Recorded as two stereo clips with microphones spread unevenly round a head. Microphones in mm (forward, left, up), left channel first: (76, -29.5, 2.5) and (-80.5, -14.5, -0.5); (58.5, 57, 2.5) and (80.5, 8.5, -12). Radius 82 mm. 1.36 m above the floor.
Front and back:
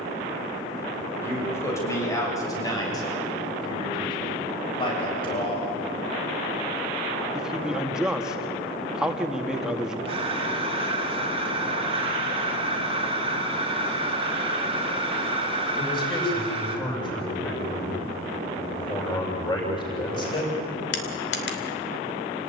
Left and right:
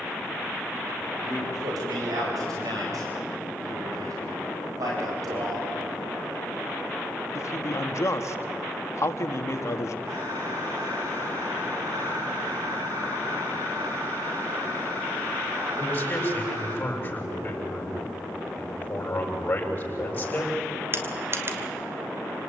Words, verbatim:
We will put thee out tonight, like a dog. If you be unjust, how can you make others just? In this case, it's referring to the owner on the right. Stay.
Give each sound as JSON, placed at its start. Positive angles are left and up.
{"t": 1.2, "sound": "a man speaking", "azimuth_deg": -80, "distance_m": 7.5}
{"t": 7.3, "sound": "a man speaking", "azimuth_deg": 90, "distance_m": 1.9}
{"t": 10.1, "sound": "breathing", "azimuth_deg": -130, "distance_m": 3.0}
{"t": 15.8, "sound": "a man speaking", "azimuth_deg": 60, "distance_m": 7.0}
{"t": 20.9, "sound": "crushing", "azimuth_deg": -20, "distance_m": 2.5}